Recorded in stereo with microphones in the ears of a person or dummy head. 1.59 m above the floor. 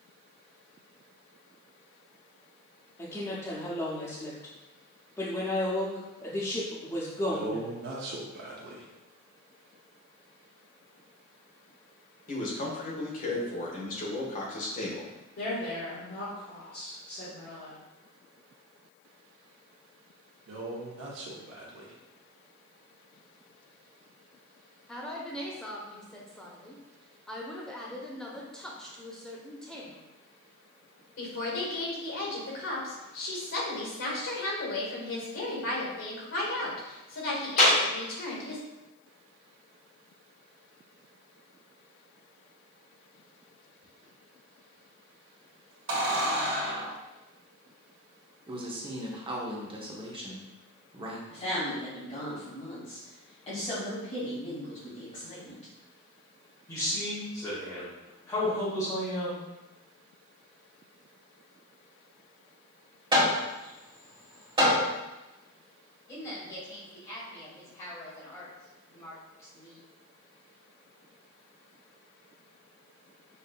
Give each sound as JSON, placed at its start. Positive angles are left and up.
{"t": 3.0, "sound": "a woman speaking", "side_deg": 15, "distance_m": 0.5}
{"t": 7.3, "sound": "a man speaking", "side_deg": -55, "distance_m": 0.6}
{"t": 12.3, "sound": "a man speaking", "side_deg": 45, "distance_m": 1.0}
{"t": 15.4, "sound": "a woman speaking", "side_deg": 55, "distance_m": 1.5}
{"t": 20.4, "sound": "a man speaking", "side_deg": -65, "distance_m": 0.8}
{"t": 24.9, "sound": "a woman speaking", "side_deg": 5, "distance_m": 0.8}
{"t": 31.2, "sound": "a woman speaking", "side_deg": 75, "distance_m": 1.7}
{"t": 37.6, "sound": "a clap", "side_deg": 50, "distance_m": 1.7}
{"t": 43.8, "sound": "a squeak", "side_deg": -55, "distance_m": 1.5}
{"t": 48.5, "sound": "a man speaking", "side_deg": -30, "distance_m": 0.7}
{"t": 51.3, "sound": "a woman speaking", "side_deg": 30, "distance_m": 2.0}
{"t": 56.7, "sound": "a man speaking", "side_deg": 15, "distance_m": 1.7}
{"t": 63.1, "sound": "hammering", "side_deg": -25, "distance_m": 1.5}
{"t": 66.1, "sound": "a woman speaking", "side_deg": 30, "distance_m": 1.9}